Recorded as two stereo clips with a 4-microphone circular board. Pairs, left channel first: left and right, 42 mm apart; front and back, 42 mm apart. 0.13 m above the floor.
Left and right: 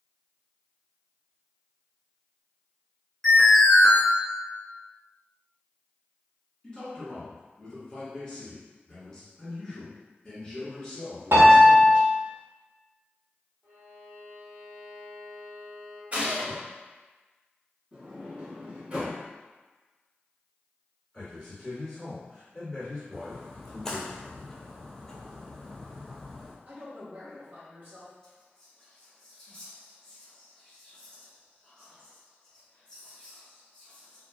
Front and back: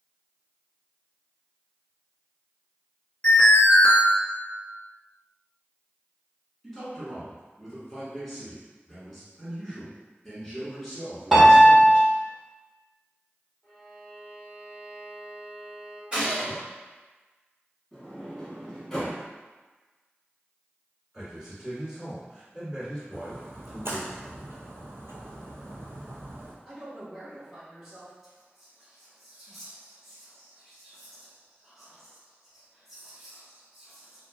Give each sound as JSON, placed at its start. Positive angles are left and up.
{"t": 3.2, "sound": "an alarm", "azimuth_deg": -5, "distance_m": 1.6}
{"t": 6.6, "sound": "a man speaking", "azimuth_deg": 80, "distance_m": 1.5}
{"t": 11.3, "sound": "a piano", "azimuth_deg": -95, "distance_m": 0.9}
{"t": 13.6, "sound": "a violin", "azimuth_deg": -95, "distance_m": 1.4}
{"t": 16.1, "sound": "a gunshot", "azimuth_deg": -130, "distance_m": 1.8}
{"t": 17.9, "sound": "a sliding door", "azimuth_deg": -75, "distance_m": 1.7}
{"t": 21.1, "sound": "a man speaking", "azimuth_deg": 120, "distance_m": 1.9}
{"t": 23.1, "sound": "a splash", "azimuth_deg": 165, "distance_m": 0.7}
{"t": 26.6, "sound": "a woman speaking", "azimuth_deg": -110, "distance_m": 1.7}
{"t": 28.2, "sound": "whispering", "azimuth_deg": 115, "distance_m": 1.1}